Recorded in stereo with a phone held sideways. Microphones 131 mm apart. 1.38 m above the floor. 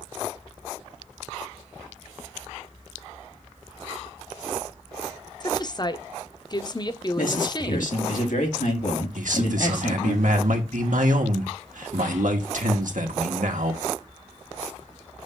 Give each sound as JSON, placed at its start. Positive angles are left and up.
{"t": 5.4, "sound": "a woman speaking", "side_deg": 35, "distance_m": 0.7}
{"t": 7.2, "sound": "a man speaking", "side_deg": 75, "distance_m": 2.5}
{"t": 9.2, "sound": "a man speaking", "side_deg": -75, "distance_m": 1.5}